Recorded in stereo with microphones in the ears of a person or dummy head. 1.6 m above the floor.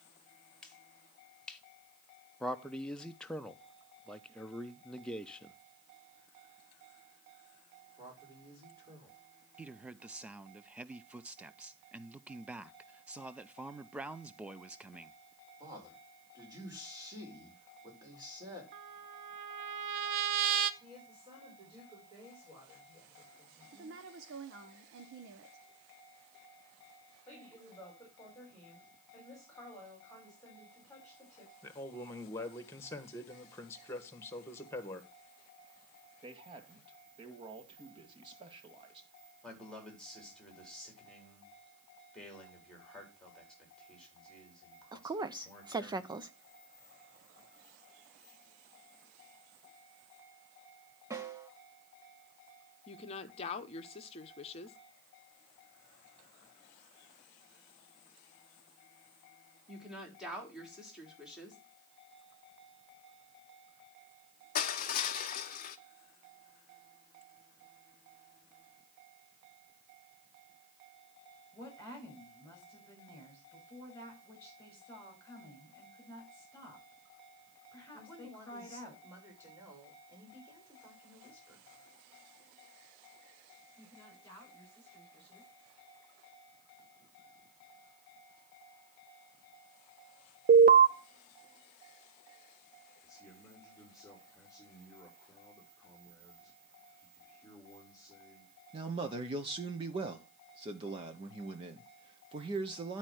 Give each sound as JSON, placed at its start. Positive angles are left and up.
{"t": 0.6, "sound": "a finger snap", "side_deg": 5, "distance_m": 1.1}
{"t": 2.4, "sound": "a man speaking", "side_deg": 5, "distance_m": 0.8}
{"t": 8.0, "sound": "a man speaking", "side_deg": -25, "distance_m": 5.0}
{"t": 9.6, "sound": "a man speaking", "side_deg": -5, "distance_m": 0.6}
{"t": 15.6, "sound": "a man speaking", "side_deg": -25, "distance_m": 5.0}
{"t": 18.7, "sound": "a trumpet", "side_deg": -45, "distance_m": 1.0}
{"t": 20.8, "sound": "a woman speaking", "side_deg": -25, "distance_m": 5.0}
{"t": 23.7, "sound": "a woman speaking", "side_deg": -65, "distance_m": 1.2}
{"t": 27.3, "sound": "a woman speaking", "side_deg": 10, "distance_m": 4.0}
{"t": 31.6, "sound": "a man speaking", "side_deg": 20, "distance_m": 1.4}
{"t": 36.2, "sound": "a man speaking", "side_deg": -30, "distance_m": 2.0}
{"t": 39.4, "sound": "a man speaking", "side_deg": 0, "distance_m": 4.5}
{"t": 44.9, "sound": "a woman speaking", "side_deg": -25, "distance_m": 0.8}
{"t": 51.1, "sound": "a snare drum", "side_deg": -20, "distance_m": 1.8}
{"t": 52.9, "sound": "a woman speaking", "side_deg": 35, "distance_m": 0.8}
{"t": 59.7, "sound": "a woman speaking", "side_deg": -5, "distance_m": 3.5}
{"t": 64.5, "sound": "crushing", "side_deg": 45, "distance_m": 0.7}
{"t": 71.5, "sound": "a woman speaking", "side_deg": 10, "distance_m": 7.5}
{"t": 77.9, "sound": "a woman speaking", "side_deg": -15, "distance_m": 7.0}
{"t": 83.8, "sound": "a woman speaking", "side_deg": 5, "distance_m": 7.0}
{"t": 90.5, "sound": "an alarm", "side_deg": -40, "distance_m": 0.6}
{"t": 93.0, "sound": "a man speaking", "side_deg": 15, "distance_m": 6.5}
{"t": 98.7, "sound": "a man speaking", "side_deg": -25, "distance_m": 0.9}